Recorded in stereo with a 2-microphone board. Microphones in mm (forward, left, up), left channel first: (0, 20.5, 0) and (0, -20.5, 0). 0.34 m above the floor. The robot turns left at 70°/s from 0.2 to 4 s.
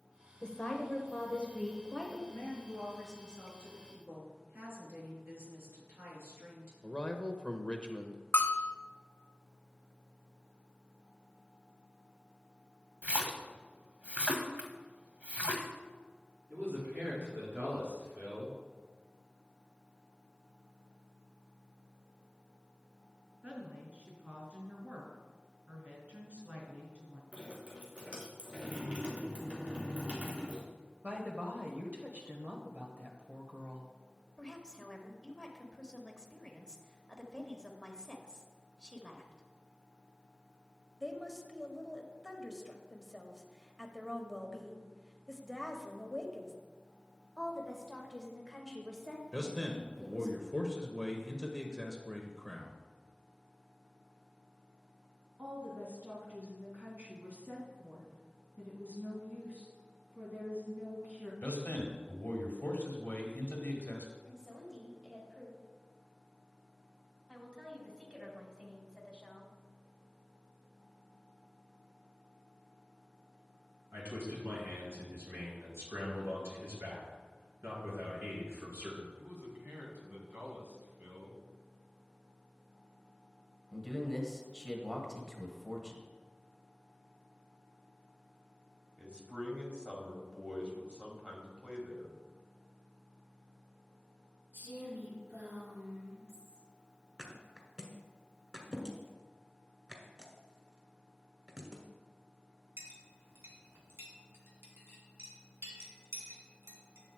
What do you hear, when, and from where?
0.4 s a woman speaking: 20° left (ahead or behind), 1.1 m; by 2.2 s 5° left (ahead or behind), 1.1 m
2.3 s a woman speaking: 55° left, 4 m; by 6.7 s 65° right, 4 m
6.8 s a man speaking: 25° left (ahead or behind), 0.8 m
8.3 s a bell: 75° left (ahead or behind), 0.7 m
13.0 s a splash: 40° right (ahead or behind), 1.1 m
16.5 s a man speaking: 55° right (ahead or behind), 3.5 m
23.4 s a woman speaking: 40° right (ahead or behind), 4.5 m
27.3 s dripping: 40° right (ahead or behind), 3.5 m
31.0 s a woman speaking: 40° right (ahead or behind), 1.2 m
34.4 s a woman speaking: 15° left (ahead or behind), 1.2 m
41.0 s a woman speaking: centre (ahead or behind), 1.3 m
47.4 s a woman speaking: 5° right (ahead or behind), 1.2 m
49.3 s a man speaking: 5° right (ahead or behind), 0.9 m
55.4 s a woman speaking: 45° right (ahead or behind), 3 m
61.4 s a man speaking: 45° left (ahead or behind), 1.7 m
64.3 s a woman speaking: 15° right (ahead or behind), 1.7 m
67.3 s a woman speaking: 25° right (ahead or behind), 2.5 m
73.9 s a man speaking: 70° right (ahead or behind), 4.5 m
79.2 s a man speaking: 60° right (ahead or behind), 2.5 m
83.7 s a man speaking: 5° left (ahead or behind), 1.8 m
89.0 s a man speaking: 30° right (ahead or behind), 2 m
94.5 s a woman speaking: 70° right (ahead or behind), 4.5 m
97.2 s a thud: 20° right (ahead or behind), 1.7 m
102.8 s a clink: 70° right (ahead or behind), 2.5 m